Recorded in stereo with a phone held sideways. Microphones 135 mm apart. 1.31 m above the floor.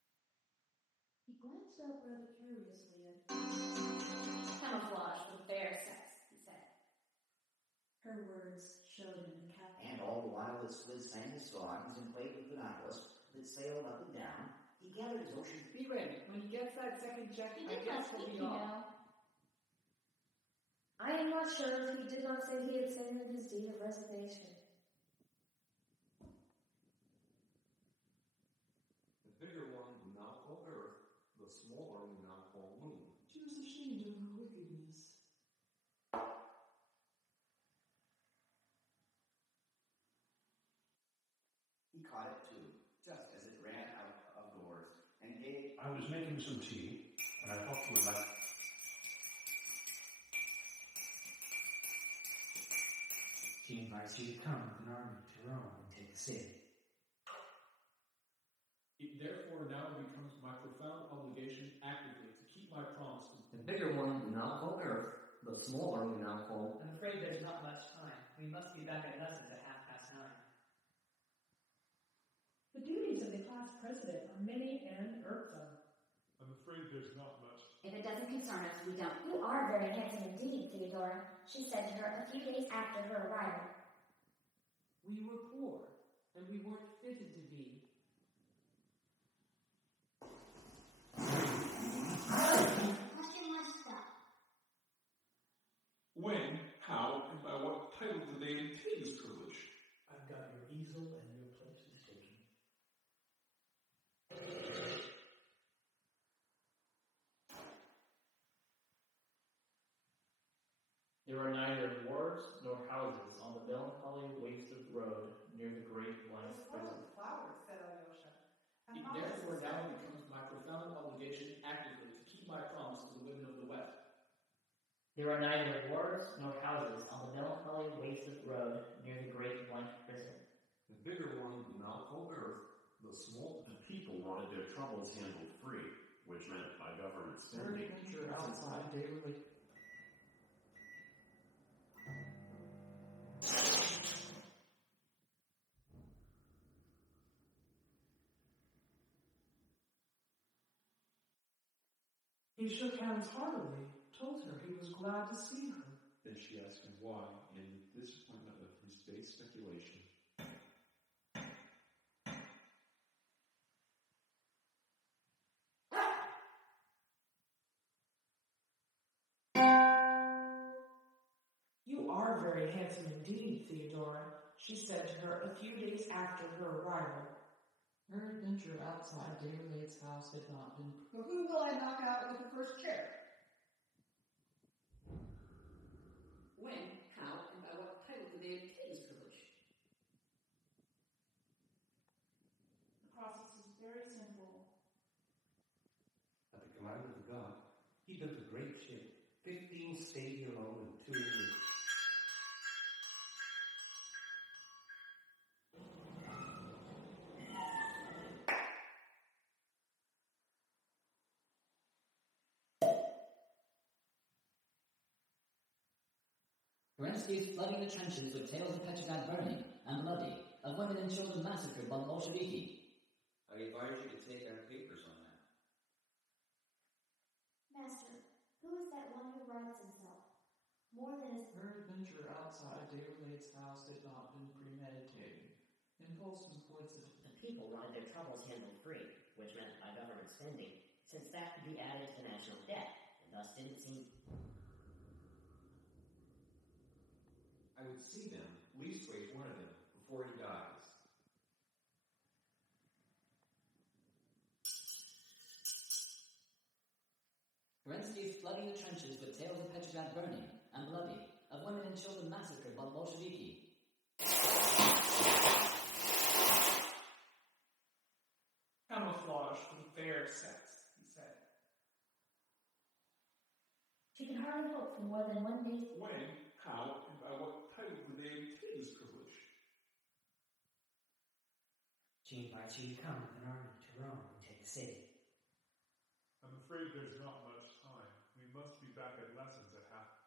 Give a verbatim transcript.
He glanced up rather curiously at camouflage for fair sex, he said. Her words showed him the cap. And all the while that Squid sang his songs and played with binoculars that sailed up and down, he gathered his ocean. Be ready. When he gets that second check, he I guess he'll be off. I am not sure if he did not say he had sent him his deed of resignation. The bigger one we now call Earth, the smaller we now call Moon. She was ashamed of her wickedness. He caught it too, just as it ran out of doors, and gave... I was making some tea, and I thought you would like... He invites you to come with an army to Rome and take the city. It therefore now becomes my profound obligation actively to keep my promises. The bigger one we now call Earth, the smaller we now call... I'm afraid there's not much time. We must be back at lessons at half past nine. The duties of the class president are many and irksome. I'm afraid there's not much. If it doesn't concern us, we don't. You are very handsome indeed, Theodora, she said to her a few days after her arrival. We were poor, and we weren't fitted to be. Question was stop. When, how, and by what title do they obtain this privilege? I've got your easel and your place is taken. There are neither wharves nor houses on the melancholy waste of road near the great blank prison. Flowers, said Alyosha. It therefore now becomes my profound obligation actively to keep my promise to the women of the West. There are neither wharves nor houses on the melancholy waste of road near the great blank prison. The bigger one we now call Earth, the small the people wanted their troubles handled free, which meant by government spending. Outside daily. He shook hands heartily, told her he was glad to see her. Then she asked him why, in the disappointment of his base speculation. You are very handsome indeed, Theodora, she said to her a few days after her arrival. Her adventure outside Déroulade's house had not been... But who will I knock out with the first chair? When, how, and by what title do they obtain this privilege? The process is very simple. At the command of the god, he built a great ship, fifteen stadia long and two in width. Kerensky's flooding the trenches with tales of Petrograd burning and bloody, of women and children massacred by the Bolsheviki. I advise you to take our papers on that. Master, who is that one who writes himself? More than his... Her adventure outside Déroulade's house had not been premeditated. Impulse and coincidence. The people wanted their troubles handled free, which meant by government spending, since that could be added to the national debt, and thus didn't seem... I would see them, leastways one of them, before he dies. Kerensky flooding the trenches with tales of Petrograd burning and bloody, of women and children massacred by the Bolsheviki. Camouflage for the fair sex, he said. She can hardly hope for more than one day. When, how, and by what title do they obtain this privilege? She invites you to come with an army to Rome and take the city. I'm afraid there's not much time. We must be back at lessons at half.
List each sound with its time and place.
1.3 s a woman speaking: 25° left (ahead or behind), 1.1 m; by 3.2 s 75° right (ahead or behind), 1.0 m
3.3 s a guitar: 20° right (ahead or behind), 0.9 m
4.6 s a woman speaking: 35° right (ahead or behind), 0.6 m
8.0 s a woman speaking: centre (ahead or behind), 1.2 m
9.8 s a man speaking: 25° right (ahead or behind), 1.0 m
15.7 s a man speaking: 70° left (ahead or behind), 1.0 m
17.6 s a woman speaking: 5° left (ahead or behind), 0.5 m
21.0 s a woman speaking: 25° right (ahead or behind), 0.6 m
26.2 s tapping: 55° right (ahead or behind), 0.8 m
29.2 s a man speaking: 15° left (ahead or behind), 1.2 m
33.3 s a woman speaking: 55° right (ahead or behind), 0.7 m
36.1 s a thud: 10° left (ahead or behind), 0.5 m
41.9 s a man speaking: 20° left (ahead or behind), 0.9 m
45.8 s a man speaking: 5° left (ahead or behind), 1.3 m
47.2 s cutlery clinking: 35° left (ahead or behind), 0.6 m
53.6 s a man speaking: 25° right (ahead or behind), 0.8 m
57.3 s a splash: 40° right (ahead or behind), 1.4 m
59.0 s a man speaking: 60° right (ahead or behind), 0.7 m
63.5 s a man speaking: 10° left (ahead or behind), 0.6 m
66.8 s a man speaking: 75° right (ahead or behind), 1.2 m
72.7 s a woman speaking: 10° left (ahead or behind), 0.7 m
76.4 s a man speaking: 45° right (ahead or behind), 0.5 m
77.8 s a woman speaking: 5° right (ahead or behind), 1.2 m
79.2 s a woman speaking: 5° left (ahead or behind), 0.6 m
85.0 s a woman speaking: 30° right (ahead or behind), 0.8 m
90.2 s a zipper: 25° left (ahead or behind), 0.6 m
93.0 s a woman speaking: 60° right (ahead or behind), 1.0 m
96.2 s a man speaking: 60° right (ahead or behind), 0.9 m
100.1 s a man speaking: 65° right (ahead or behind), 1.1 m
104.3 s sawing: 50° left (ahead or behind), 1.3 m
107.5 s a gunshot: 50° right (ahead or behind), 0.9 m
111.3 s a man speaking: 50° right (ahead or behind), 0.7 m
116.4 s a woman speaking: 5° left (ahead or behind), 1.4 m
118.9 s a man speaking: 50° right (ahead or behind), 0.8 m
125.2 s a man speaking: 70° left (ahead or behind), 0.6 m
130.9 s a man speaking: 80° left, 1.0 m
133.6 s a man speaking: 15° left (ahead or behind), 0.6 m
137.5 s a woman speaking: 20° left (ahead or behind), 0.6 m
139.4 s a microwave: 55° left (ahead or behind), 0.6 m
143.4 s tearing paper: 40° left (ahead or behind), 0.7 m
145.7 s an explosion: 75° right (ahead or behind), 0.9 m
152.6 s a woman speaking: centre (ahead or behind), 1.3 m
156.2 s a man speaking: 65° right (ahead or behind), 1.0 m
160.4 s hammering: 45° right (ahead or behind), 1.5 m
165.9 s a dog barking: 35° right (ahead or behind), 0.8 m
169.6 s a guitar: 5° right (ahead or behind), 1.2 m
171.9 s a woman speaking: 55° right (ahead or behind), 0.7 m
178.1 s a woman speaking: 40° right (ahead or behind), 0.7 m
181.1 s a woman speaking: 85° right, 1.3 m
184.9 s an explosion: 70° left (ahead or behind), 0.8 m
186.6 s a man speaking: 85° right, 0.7 m
193.0 s a woman speaking: 70° right (ahead or behind), 0.7 m
196.5 s a man speaking: 80° right, 0.9 m
201.1 s a doorbell: 45° right (ahead or behind), 1.0 m
205.7 s a squeak: 45° left (ahead or behind), 0.9 m
208.5 s a clap: 35° right (ahead or behind), 0.6 m
212.8 s a pop: centre (ahead or behind), 0.5 m
217.0 s a man speaking: 25° right (ahead or behind), 0.7 m
223.5 s a man speaking: 50° right (ahead or behind), 0.8 m
227.7 s a woman speaking: 45° left (ahead or behind), 0.8 m
231.5 s a woman speaking: 20° left (ahead or behind), 0.7 m
237.2 s a man speaking: 75° left (ahead or behind), 0.6 m
244.1 s an explosion: 5° left (ahead or behind), 0.5 m
247.8 s a man speaking: 30° left (ahead or behind), 1.0 m
254.7 s dishes clattering: 55° right (ahead or behind), 0.8 m
257.9 s a man speaking: 5° left (ahead or behind), 0.8 m
264.2 s a whoosh: 70° left (ahead or behind), 0.6 m
268.9 s a woman speaking: centre (ahead or behind), 1.2 m
274.1 s a woman speaking: 20° right (ahead or behind), 1.0 m
275.9 s a man speaking: 20° left (ahead or behind), 1.1 m
282.2 s a man speaking: 45° left (ahead or behind), 0.7 m
286.4 s a man speaking: 20° left (ahead or behind), 0.6 m